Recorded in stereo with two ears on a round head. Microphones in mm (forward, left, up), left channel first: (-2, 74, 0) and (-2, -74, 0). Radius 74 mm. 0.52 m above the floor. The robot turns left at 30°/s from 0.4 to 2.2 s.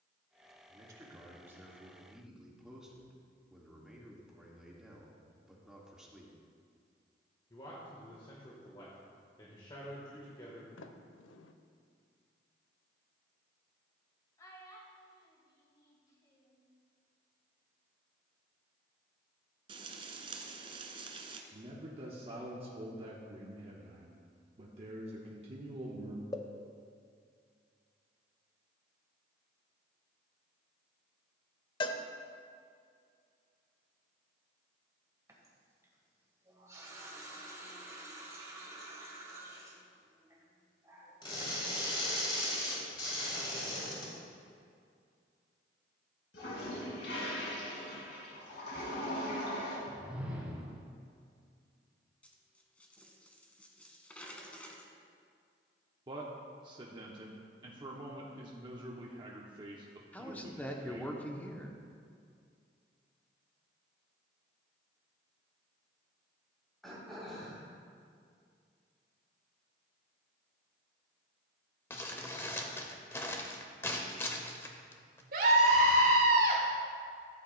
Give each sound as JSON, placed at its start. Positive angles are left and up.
{"t": 0.7, "sound": "a man speaking", "azimuth_deg": -130, "distance_m": 1.3}
{"t": 7.5, "sound": "a man speaking", "side_deg": 30, "distance_m": 1.4}
{"t": 10.8, "sound": "a sliding door", "side_deg": 85, "distance_m": 0.6}
{"t": 14.4, "sound": "a child speaking", "side_deg": 20, "distance_m": 2.0}
{"t": 19.7, "sound": "frying", "side_deg": -35, "distance_m": 0.9}
{"t": 21.5, "sound": "a man speaking", "side_deg": -35, "distance_m": 1.1}
{"t": 26.3, "sound": "a pop", "side_deg": 20, "distance_m": 0.6}
{"t": 31.8, "sound": "a cowbell", "side_deg": 30, "distance_m": 0.7}
{"t": 35.3, "sound": "a running tap", "side_deg": -20, "distance_m": 1.5}
{"t": 41.2, "sound": "crushing", "side_deg": 30, "distance_m": 3.0}
{"t": 46.3, "sound": "a toilet flushing", "side_deg": 70, "distance_m": 2.5}
{"t": 49.9, "sound": "a whoosh", "side_deg": -10, "distance_m": 1.4}
{"t": 52.2, "sound": "a dropped coin", "side_deg": 10, "distance_m": 1.0}
{"t": 56.1, "sound": "a man speaking", "side_deg": -25, "distance_m": 0.8}
{"t": 60.1, "sound": "a man speaking", "side_deg": 10, "distance_m": 0.8}
{"t": 66.8, "sound": "throat clearing", "side_deg": 0, "distance_m": 3.0}
{"t": 71.9, "sound": "crumpling", "side_deg": 15, "distance_m": 0.9}
{"t": 75.3, "sound": "a scream", "side_deg": -60, "distance_m": 3.5}